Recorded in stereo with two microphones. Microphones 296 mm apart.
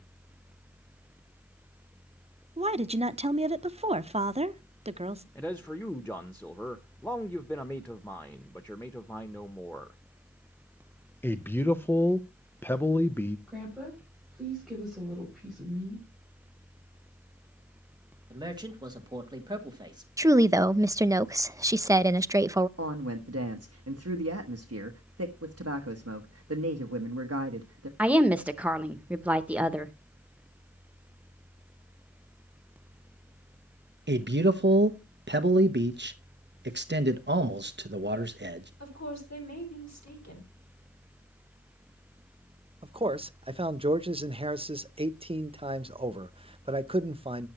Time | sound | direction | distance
2.6 | a woman speaking | 20° right (ahead or behind) | 0.7 m
5.3 | a man speaking | 5° left (ahead or behind) | 0.8 m
11.2 | a man speaking | 10° left (ahead or behind) | 0.6 m
13.5 | a woman speaking | centre (ahead or behind) | 6.5 m
18.3 | a man speaking | 15° right (ahead or behind) | 2 m
20.2 | a woman speaking | 10° right (ahead or behind) | 0.5 m
22.8 | a woman speaking | 55° right (ahead or behind) | 1.2 m
28.0 | a woman speaking | 5° right (ahead or behind) | 0.7 m
34.1 | a man speaking | 40° right (ahead or behind) | 0.9 m
38.8 | a woman speaking | 75° left (ahead or behind) | 6 m
42.8 | a man speaking | 20° right (ahead or behind) | 0.7 m